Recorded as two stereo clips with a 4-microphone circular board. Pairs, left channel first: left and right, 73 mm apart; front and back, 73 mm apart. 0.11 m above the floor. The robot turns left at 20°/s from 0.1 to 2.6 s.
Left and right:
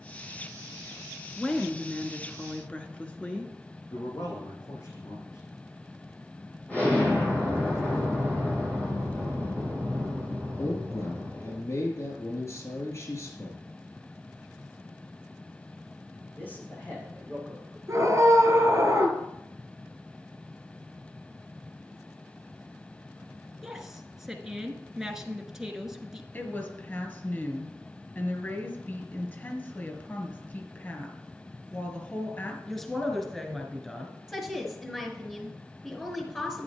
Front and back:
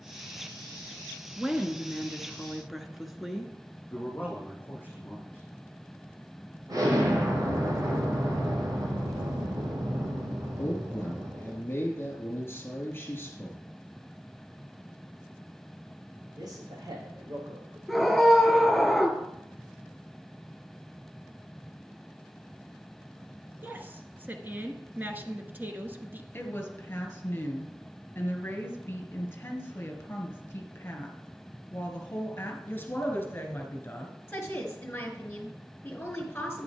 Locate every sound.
1.4 s a woman speaking: 125° left, 1.0 m; by 3.5 s 100° left, 1.0 m
3.9 s a man speaking: 55° left, 5.5 m
6.7 s an explosion: 155° left, 5.5 m
10.6 s a man speaking: 55° left, 3.5 m
16.3 s a man speaking: 155° left, 6 m
17.9 s a scream: 95° right, 2 m
23.6 s a woman speaking: 165° right, 1.1 m
26.3 s a woman speaking: 40° left, 1.8 m
32.7 s a woman speaking: 10° left, 1.4 m
34.3 s a woman speaking: 20° left, 1.6 m